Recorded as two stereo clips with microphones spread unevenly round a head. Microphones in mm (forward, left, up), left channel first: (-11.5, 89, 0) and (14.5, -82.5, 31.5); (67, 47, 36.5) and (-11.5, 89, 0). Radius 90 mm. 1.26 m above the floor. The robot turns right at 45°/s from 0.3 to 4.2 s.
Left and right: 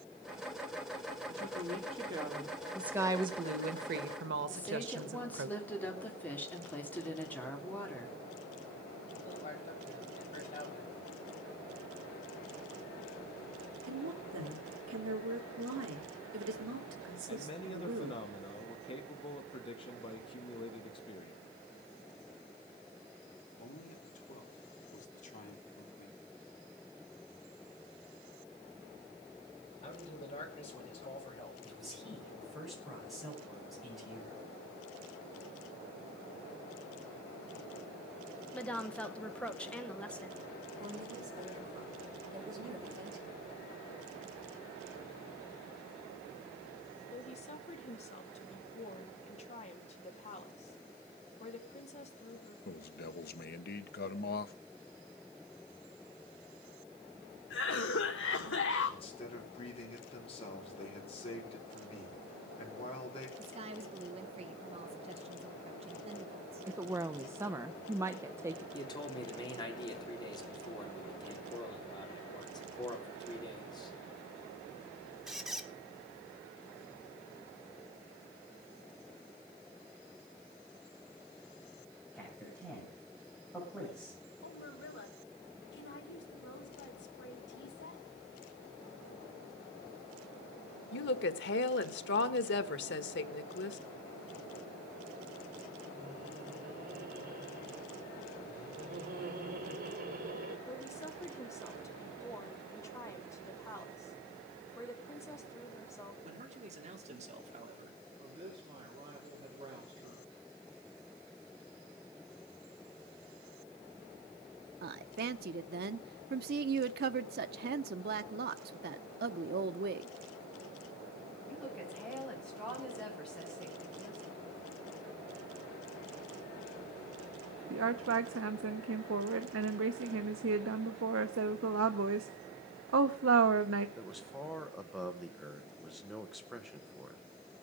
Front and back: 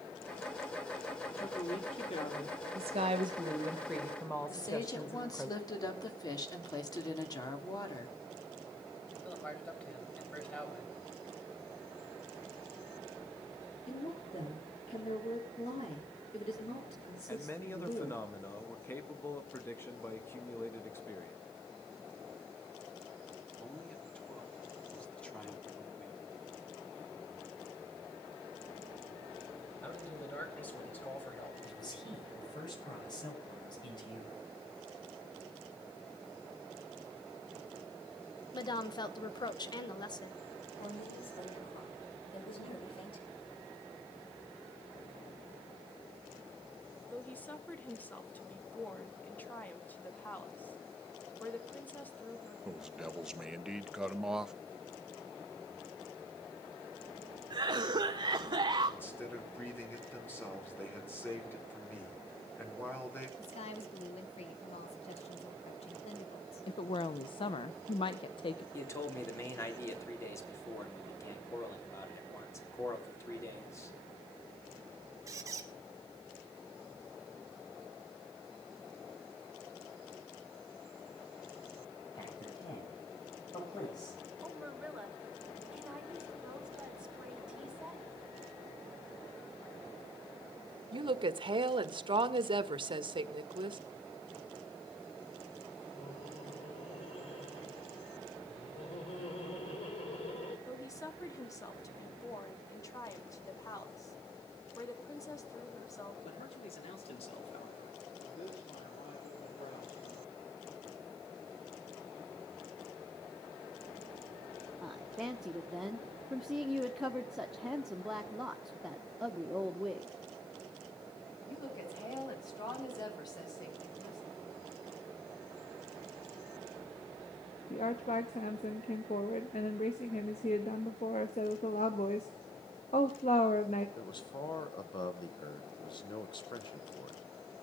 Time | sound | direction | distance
1.3 | a woman speaking | 50° right | 2.5 m
2.8 | a woman speaking | 170° right | 1.1 m
4.5 | a woman speaking | 15° left | 3 m
9.2 | a man speaking | 45° left | 7 m
13.9 | a woman speaking | 85° right | 3.5 m
17.3 | a man speaking | 35° left | 1.5 m
23.6 | a man speaking | 50° left | 4 m
29.8 | a man speaking | 40° left | 7.5 m
31.6 | a man speaking | 5° left | 10 m
38.5 | a woman speaking | 15° left | 1.3 m
40.8 | a woman speaking | 10° right | 5.5 m
47.1 | a woman speaking | 45° left | 2 m
52.6 | a man speaking | 80° left | 1.2 m
57.5 | a cough | 115° left | 1.5 m
58.9 | a man speaking | 40° left | 4 m
63.4 | a woman speaking | 20° right | 1.7 m
66.7 | a woman speaking | 5° right | 0.6 m
68.7 | a man speaking | 30° left | 3.5 m
75.3 | a squeak | 135° right | 1.1 m
82.1 | a man speaking | 15° left | 7.5 m
84.4 | a woman speaking | 70° left | 4 m
90.9 | a woman speaking | 125° left | 1.4 m
95.9 | laughter | 40° right | 5.5 m
100.7 | a woman speaking | 25° left | 2.5 m
106.2 | a man speaking | 30° right | 3 m
108.2 | a man speaking | 15° right | 4 m
114.8 | a woman speaking | 120° right | 0.6 m
121.5 | a woman speaking | 10° left | 6.5 m
127.7 | a woman speaking | 70° right | 0.8 m
134.0 | a man speaking | 10° left | 1.1 m